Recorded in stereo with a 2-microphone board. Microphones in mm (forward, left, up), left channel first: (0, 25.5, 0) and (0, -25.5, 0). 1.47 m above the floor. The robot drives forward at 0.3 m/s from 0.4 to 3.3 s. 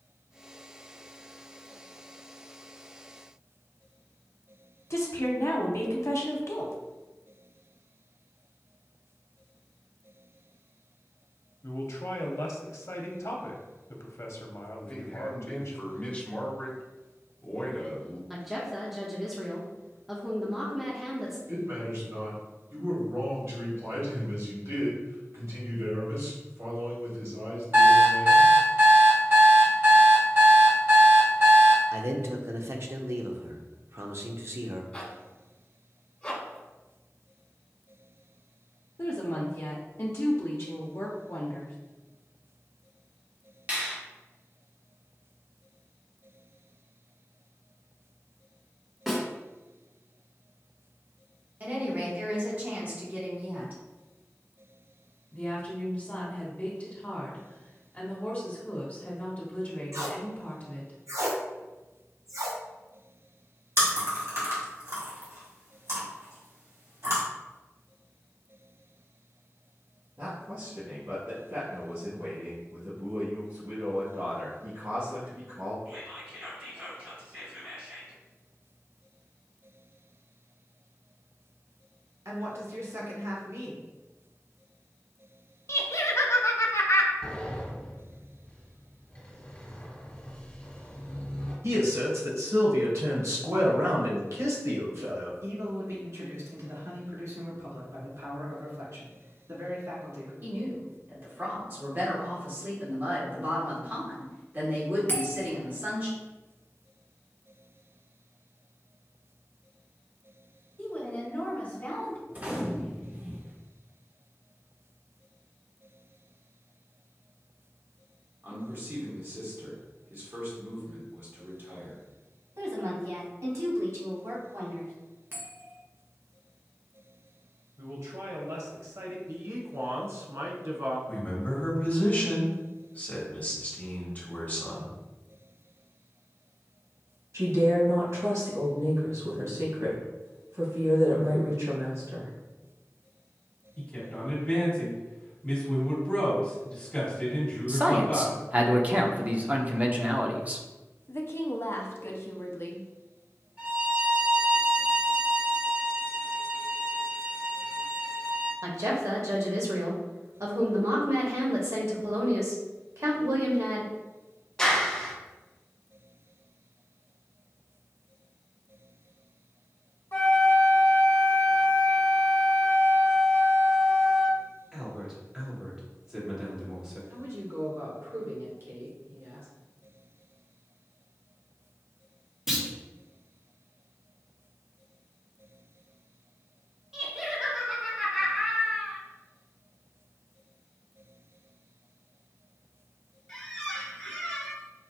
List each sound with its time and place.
4.9 s a woman speaking: 70° left (ahead or behind), 0.7 m
11.6 s a man speaking: 70° left (ahead or behind), 0.6 m
14.8 s a man speaking: 25° left (ahead or behind), 1.0 m
18.3 s a woman speaking: centre (ahead or behind), 0.6 m
21.5 s a man speaking: 75° right (ahead or behind), 1.6 m
27.7 s an alarm clock: 45° right (ahead or behind), 1.0 m
31.9 s a man speaking: 55° right (ahead or behind), 0.5 m
34.9 s a zipper: 20° left (ahead or behind), 1.0 m
39.0 s a woman speaking: 70° left (ahead or behind), 0.5 m
43.7 s a finger snap: 30° right (ahead or behind), 1.2 m
49.1 s a snare drum: centre (ahead or behind), 1.1 m
51.6 s a woman speaking: 35° right (ahead or behind), 1.2 m
55.3 s a woman speaking: 30° left (ahead or behind), 1.4 m
59.9 s tape being pulled: 75° right (ahead or behind), 0.6 m
63.8 s chewing: 65° right (ahead or behind), 1.8 m
70.2 s a man speaking: 80° right, 1.8 m
75.8 s whispering: 25° right (ahead or behind), 1.8 m
82.2 s a woman speaking: 60° right (ahead or behind), 0.8 m
85.7 s laughter: 70° left (ahead or behind), 0.6 m
87.2 s a sliding door: 25° left (ahead or behind), 1.9 m
91.6 s a man speaking: 75° right (ahead or behind), 1.0 m
95.4 s a man speaking: 80° right, 1.6 m
100.4 s a woman speaking: 45° right (ahead or behind), 1.9 m
105.1 s a bell: 40° left (ahead or behind), 0.7 m
110.8 s a woman speaking: 35° left (ahead or behind), 1.4 m
112.3 s a gunshot: 35° right (ahead or behind), 0.8 m
118.4 s a man speaking: 45° right (ahead or behind), 1.5 m
122.6 s a woman speaking: 75° right (ahead or behind), 1.2 m
125.3 s a bell: 40° right (ahead or behind), 0.8 m
127.8 s a man speaking: 80° right, 1.1 m
129.3 s a man speaking: 70° right (ahead or behind), 0.9 m
131.1 s a man speaking: 35° left (ahead or behind), 1.3 m
137.3 s a woman speaking: 80° right, 1.5 m
143.8 s a man speaking: 20° left (ahead or behind), 1.8 m
147.7 s a man speaking: 30° right (ahead or behind), 0.5 m
151.1 s a woman speaking: 55° left (ahead or behind), 0.6 m
153.6 s a violin: 25° right (ahead or behind), 1.8 m
158.6 s a woman speaking: 75° right (ahead or behind), 1.0 m
164.6 s a clap: 15° left (ahead or behind), 0.8 m
170.1 s a flute: 40° left (ahead or behind), 0.9 m
174.7 s a man speaking: 10° right (ahead or behind), 1.5 m
177.1 s a woman speaking: 55° right (ahead or behind), 1.0 m
182.5 s a clunk: 5° right (ahead or behind), 1.0 m
186.9 s laughter: 10° right (ahead or behind), 1.3 m
193.3 s a squeak: 15° left (ahead or behind), 2.0 m